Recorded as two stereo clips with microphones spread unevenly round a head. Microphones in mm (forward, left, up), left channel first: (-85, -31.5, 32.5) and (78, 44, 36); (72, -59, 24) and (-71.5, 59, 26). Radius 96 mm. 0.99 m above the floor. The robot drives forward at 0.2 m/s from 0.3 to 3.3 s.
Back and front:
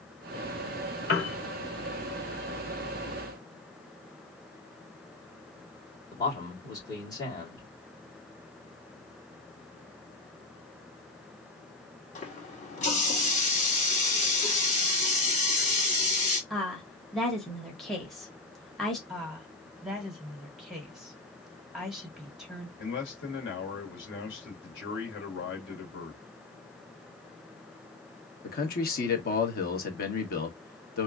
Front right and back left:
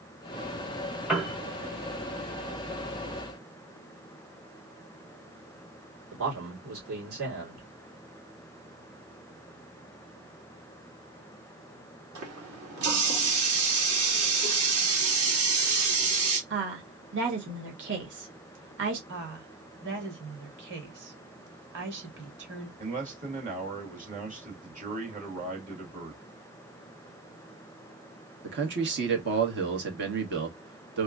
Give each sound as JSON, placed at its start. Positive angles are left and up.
{"t": 1.1, "sound": "a piano", "azimuth_deg": -135, "distance_m": 1.0}
{"t": 6.1, "sound": "a man speaking", "azimuth_deg": 135, "distance_m": 2.5}
{"t": 12.2, "sound": "a running tap", "azimuth_deg": 150, "distance_m": 1.7}
{"t": 16.5, "sound": "a woman speaking", "azimuth_deg": 115, "distance_m": 1.4}
{"t": 19.1, "sound": "a woman speaking", "azimuth_deg": 115, "distance_m": 1.7}
{"t": 22.8, "sound": "a man speaking", "azimuth_deg": -170, "distance_m": 1.7}
{"t": 28.4, "sound": "a man speaking", "azimuth_deg": 170, "distance_m": 1.3}